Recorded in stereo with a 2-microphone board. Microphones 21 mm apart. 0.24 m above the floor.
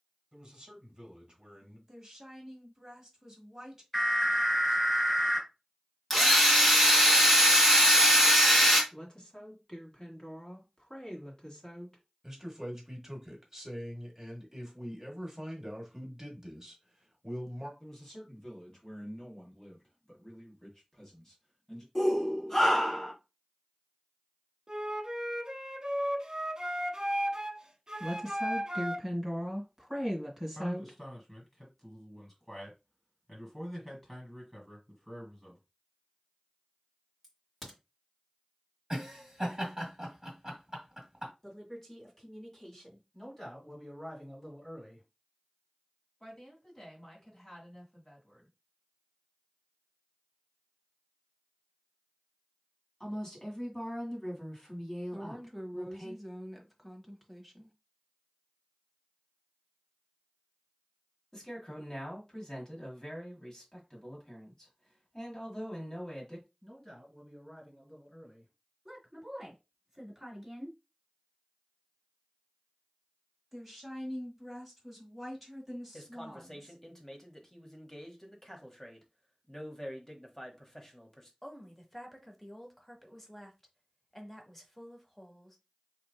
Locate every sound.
0.3 s a man speaking: 45° right (ahead or behind), 1.8 m
1.9 s a woman speaking: 30° right (ahead or behind), 1.4 m
3.9 s an alarm: 5° left (ahead or behind), 2 m
6.1 s a drill: 10° left (ahead or behind), 2 m
8.9 s a woman speaking: 35° left (ahead or behind), 1.7 m
12.2 s a man speaking: 25° right (ahead or behind), 1.5 m
17.8 s a man speaking: 30° left (ahead or behind), 1.5 m
21.9 s a shout: 15° left (ahead or behind), 0.9 m
24.7 s a flute: 35° right (ahead or behind), 0.6 m
28.0 s a woman speaking: 15° right (ahead or behind), 1.8 m
30.6 s a man speaking: 10° left (ahead or behind), 2.5 m
37.2 s a crack: 5° left (ahead or behind), 2 m
38.9 s laughter: 30° right (ahead or behind), 1.7 m
41.4 s a woman speaking: 20° left (ahead or behind), 2 m
43.1 s a man speaking: 10° left (ahead or behind), 2.5 m
46.2 s a woman speaking: 25° left (ahead or behind), 2.5 m
53.0 s a woman speaking: 25° left (ahead or behind), 2.5 m
55.1 s a woman speaking: centre (ahead or behind), 1.1 m
61.3 s a man speaking: 25° left (ahead or behind), 1.7 m
66.6 s a man speaking: 5° left (ahead or behind), 2.5 m
68.8 s a woman speaking: 25° right (ahead or behind), 1.7 m
73.5 s a woman speaking: centre (ahead or behind), 1.6 m
75.9 s a man speaking: 20° left (ahead or behind), 1.0 m
81.4 s a woman speaking: 10° left (ahead or behind), 1.1 m